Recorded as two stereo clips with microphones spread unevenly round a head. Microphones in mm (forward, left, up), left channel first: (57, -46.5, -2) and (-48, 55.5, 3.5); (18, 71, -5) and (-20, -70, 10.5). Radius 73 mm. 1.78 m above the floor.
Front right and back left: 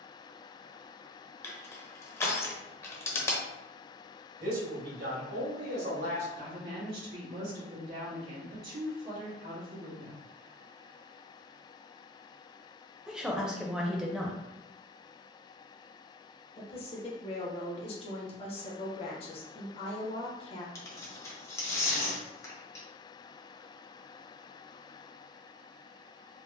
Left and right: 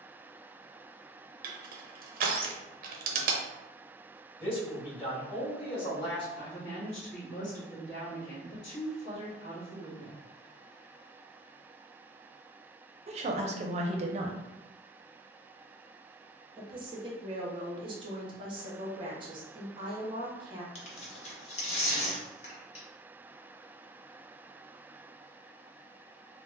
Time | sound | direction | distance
1.4 | crushing | 120° right | 0.6 m
4.4 | a man speaking | 135° left | 1.8 m
6.4 | a woman speaking | 110° left | 1.7 m
13.1 | a woman speaking | 140° right | 0.6 m
16.6 | a woman speaking | 80° right | 0.9 m
20.8 | tearing paper | 25° left | 0.8 m